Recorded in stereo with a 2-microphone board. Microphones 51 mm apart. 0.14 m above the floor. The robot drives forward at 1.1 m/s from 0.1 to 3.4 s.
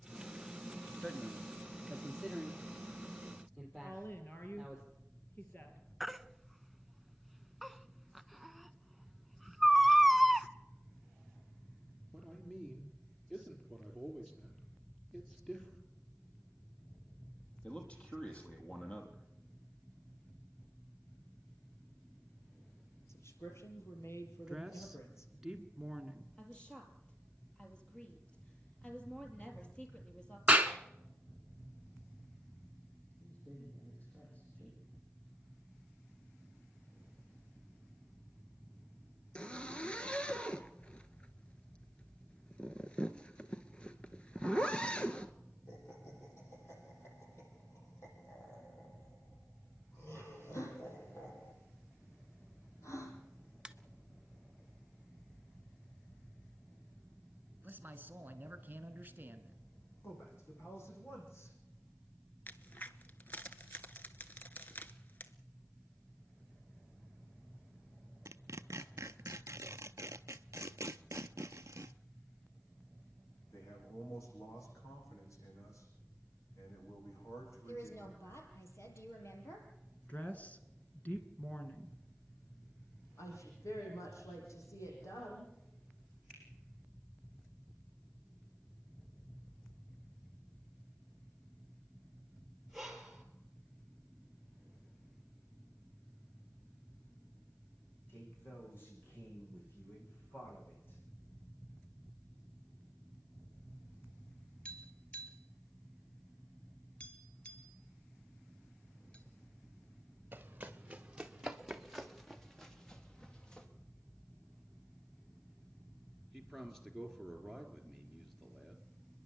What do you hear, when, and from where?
1.0 s a man speaking: 10° left (ahead or behind), 1.3 m; by 4.8 s 5° left (ahead or behind), 3.5 m
3.8 s a woman speaking: 35° left (ahead or behind), 3 m
6.0 s a baby crying: centre (ahead or behind), 0.6 m
12.1 s a man speaking: 5° left (ahead or behind), 3 m
17.6 s a man speaking: 20° left (ahead or behind), 4.5 m
23.1 s a man speaking: 65° left (ahead or behind), 4.5 m
24.5 s a woman speaking: 5° right (ahead or behind), 1.7 m
26.4 s a woman speaking: 20° left (ahead or behind), 4 m
30.5 s a clap: 25° right (ahead or behind), 1.1 m
33.2 s a man speaking: 30° left (ahead or behind), 7.5 m
39.4 s a zipper: 20° left (ahead or behind), 1.0 m
45.7 s laughter: 60° left (ahead or behind), 5.5 m
50.5 s a gasp: 75° left (ahead or behind), 4 m
53.6 s a ringtone: 15° right (ahead or behind), 0.7 m
57.6 s a man speaking: 40° right (ahead or behind), 1.4 m
60.0 s a man speaking: 55° left (ahead or behind), 7.5 m
62.5 s a crack: 40° left (ahead or behind), 0.9 m
68.2 s tearing paper: 75° right (ahead or behind), 0.6 m
73.5 s a man speaking: 80° left, 9 m
77.7 s a woman speaking: 70° left (ahead or behind), 4 m
80.1 s a woman speaking: 30° left (ahead or behind), 2 m
83.2 s a woman speaking: 80° left, 7 m
86.3 s a finger snap: 20° left (ahead or behind), 6.5 m
92.7 s breathing: centre (ahead or behind), 3 m
98.1 s a man speaking: 45° left (ahead or behind), 9 m
104.7 s tapping: 20° left (ahead or behind), 1.7 m
110.3 s running footsteps: 40° right (ahead or behind), 1.4 m; by 113.7 s 15° left (ahead or behind), 2.5 m
116.3 s a man speaking: 5° left (ahead or behind), 3 m